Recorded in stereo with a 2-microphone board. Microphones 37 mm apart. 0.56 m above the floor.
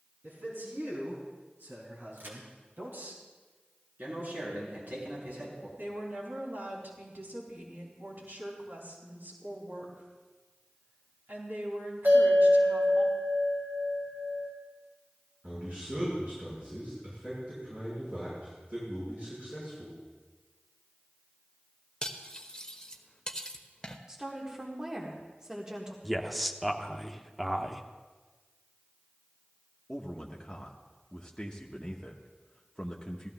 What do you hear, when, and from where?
0.2 s a man speaking: 80° right, 6 m; by 3.2 s 65° right (ahead or behind), 3 m
2.2 s a crack: 80° right, 3.5 m
4.0 s a man speaking: 50° right (ahead or behind), 7.5 m
5.8 s a woman speaking: 70° right (ahead or behind), 4.5 m
12.0 s a bell: 75° right (ahead or behind), 7 m
15.4 s a man speaking: 40° right (ahead or behind), 7 m
22.0 s cutlery clinking: 20° left (ahead or behind), 1.0 m
24.1 s a woman speaking: 20° right (ahead or behind), 1.7 m
26.0 s a man speaking: centre (ahead or behind), 0.9 m
29.9 s a man speaking: 15° left (ahead or behind), 1.0 m